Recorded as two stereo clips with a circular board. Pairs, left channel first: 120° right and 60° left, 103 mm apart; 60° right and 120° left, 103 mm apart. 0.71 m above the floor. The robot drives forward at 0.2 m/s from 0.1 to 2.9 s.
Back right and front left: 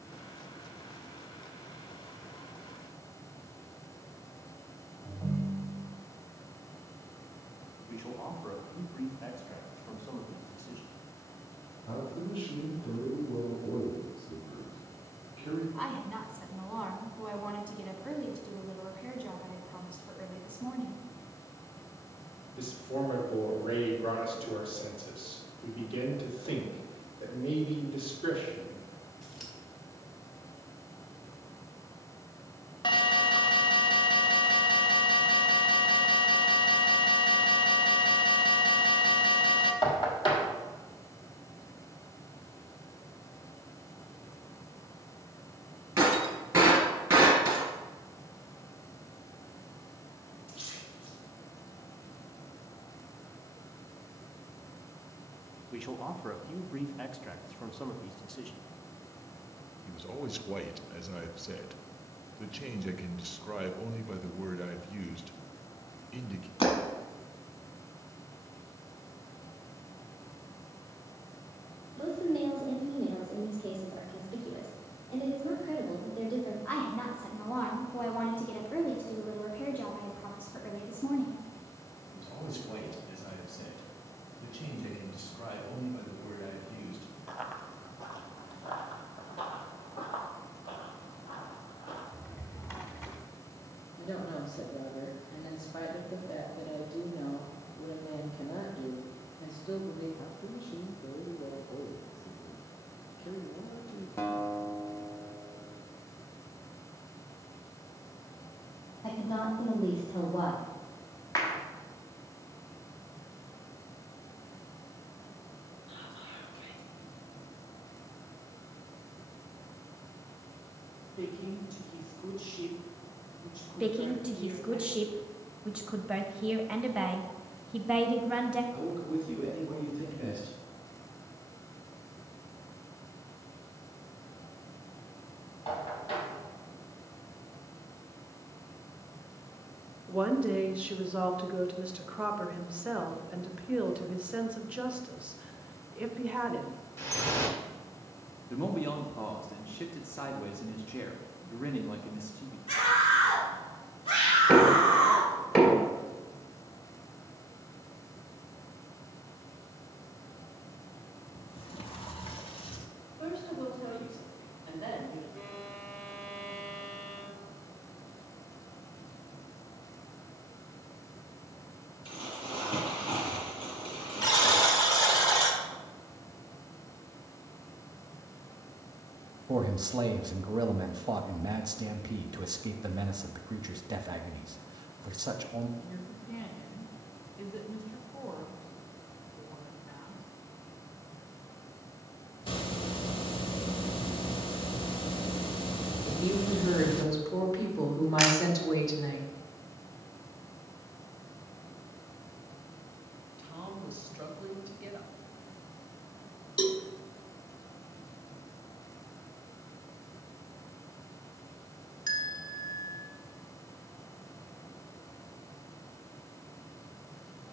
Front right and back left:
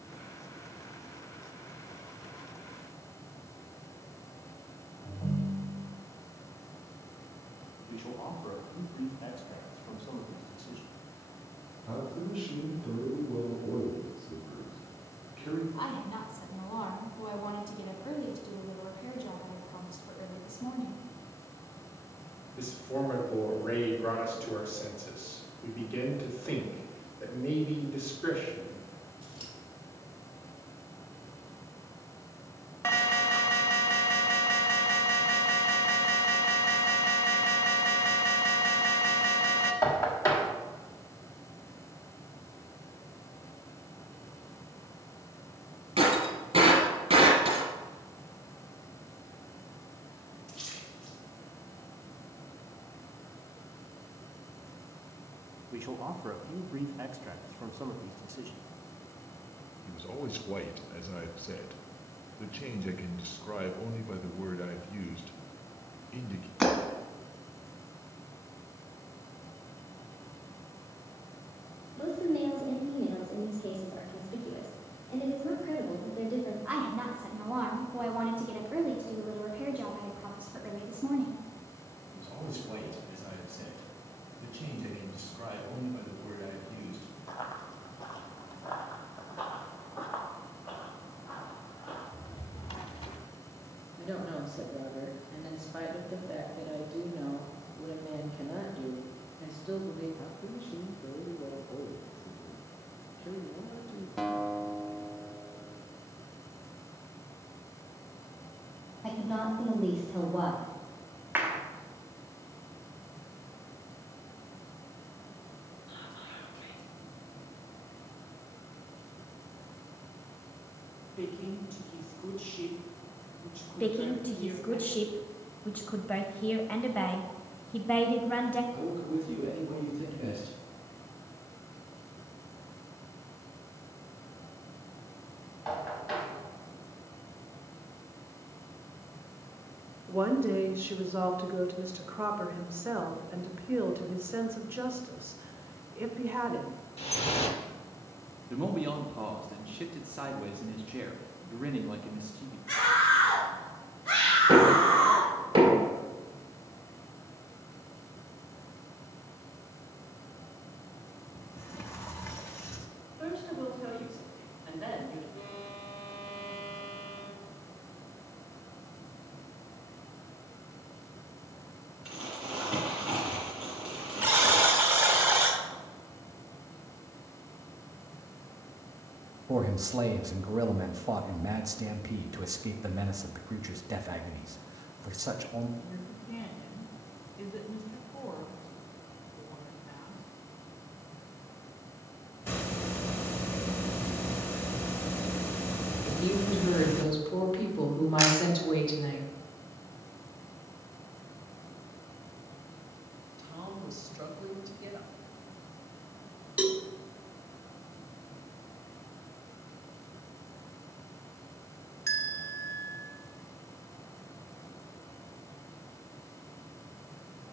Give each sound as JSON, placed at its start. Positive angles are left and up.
{"t": 5.0, "sound": "a ringtone", "azimuth_deg": -55, "distance_m": 1.0}
{"t": 7.9, "sound": "a man speaking", "azimuth_deg": -65, "distance_m": 1.4}
{"t": 11.9, "sound": "a man speaking", "azimuth_deg": -155, "distance_m": 3.0}
{"t": 15.8, "sound": "a woman speaking", "azimuth_deg": -45, "distance_m": 1.4}
{"t": 22.6, "sound": "a man speaking", "azimuth_deg": -125, "distance_m": 2.0}
{"t": 29.2, "sound": "scissors", "azimuth_deg": 150, "distance_m": 2.0}
{"t": 32.8, "sound": "an alarm", "azimuth_deg": -120, "distance_m": 0.5}
{"t": 39.8, "sound": "knocking", "azimuth_deg": -115, "distance_m": 1.4}
{"t": 46.0, "sound": "breaking glass", "azimuth_deg": 120, "distance_m": 1.9}
{"t": 50.5, "sound": "a splash", "azimuth_deg": -140, "distance_m": 2.5}
{"t": 55.7, "sound": "a man speaking", "azimuth_deg": 160, "distance_m": 0.5}
{"t": 59.9, "sound": "a man speaking", "azimuth_deg": -30, "distance_m": 0.5}
{"t": 66.6, "sound": "breaking glass", "azimuth_deg": -140, "distance_m": 1.5}
{"t": 72.0, "sound": "a woman speaking", "azimuth_deg": -100, "distance_m": 2.5}
{"t": 76.7, "sound": "a woman speaking", "azimuth_deg": 180, "distance_m": 0.8}
{"t": 82.1, "sound": "a man speaking", "azimuth_deg": -175, "distance_m": 3.0}
{"t": 87.3, "sound": "running footsteps", "azimuth_deg": -25, "distance_m": 0.9}
{"t": 92.1, "sound": "a drawer", "azimuth_deg": -60, "distance_m": 1.6}
{"t": 94.0, "sound": "a woman speaking", "azimuth_deg": -155, "distance_m": 0.9}
{"t": 100.2, "sound": "a man speaking", "azimuth_deg": -105, "distance_m": 0.6}
{"t": 104.2, "sound": "a guitar", "azimuth_deg": -150, "distance_m": 0.7}
{"t": 109.0, "sound": "a woman speaking", "azimuth_deg": -145, "distance_m": 1.0}
{"t": 111.3, "sound": "a clap", "azimuth_deg": -170, "distance_m": 1.0}
{"t": 115.9, "sound": "whispering", "azimuth_deg": -100, "distance_m": 1.6}
{"t": 121.2, "sound": "a woman speaking", "azimuth_deg": -125, "distance_m": 1.5}
{"t": 123.8, "sound": "a woman speaking", "azimuth_deg": -5, "distance_m": 0.7}
{"t": 128.7, "sound": "a man speaking", "azimuth_deg": 135, "distance_m": 2.5}
{"t": 135.7, "sound": "knocking", "azimuth_deg": -145, "distance_m": 3.5}
{"t": 140.1, "sound": "a woman speaking", "azimuth_deg": 115, "distance_m": 0.7}
{"t": 147.0, "sound": "dripping", "azimuth_deg": -55, "distance_m": 0.8}
{"t": 148.5, "sound": "a man speaking", "azimuth_deg": -175, "distance_m": 0.7}
{"t": 152.7, "sound": "a scream", "azimuth_deg": -125, "distance_m": 3.5}
{"t": 154.5, "sound": "knocking", "azimuth_deg": 150, "distance_m": 2.0}
{"t": 161.3, "sound": "a sliding door", "azimuth_deg": -120, "distance_m": 0.7}
{"t": 163.2, "sound": "a woman speaking", "azimuth_deg": -160, "distance_m": 3.0}
{"t": 165.3, "sound": "a violin", "azimuth_deg": -45, "distance_m": 1.7}
{"t": 172.1, "sound": "crumpling", "azimuth_deg": -155, "distance_m": 3.5}
{"t": 174.2, "sound": "a buzzer", "azimuth_deg": -175, "distance_m": 1.2}
{"t": 179.5, "sound": "a man speaking", "azimuth_deg": 80, "distance_m": 0.6}
{"t": 185.8, "sound": "a woman speaking", "azimuth_deg": -70, "distance_m": 0.8}
{"t": 192.4, "sound": "a hiss", "azimuth_deg": -125, "distance_m": 0.7}
{"t": 196.0, "sound": "a woman speaking", "azimuth_deg": -80, "distance_m": 1.3}
{"t": 198.2, "sound": "a camera shutter", "azimuth_deg": 140, "distance_m": 0.8}
{"t": 203.4, "sound": "a woman speaking", "azimuth_deg": 115, "distance_m": 1.1}
{"t": 206.6, "sound": "a cowbell", "azimuth_deg": -165, "distance_m": 0.7}
{"t": 212.1, "sound": "a bell", "azimuth_deg": -105, "distance_m": 0.6}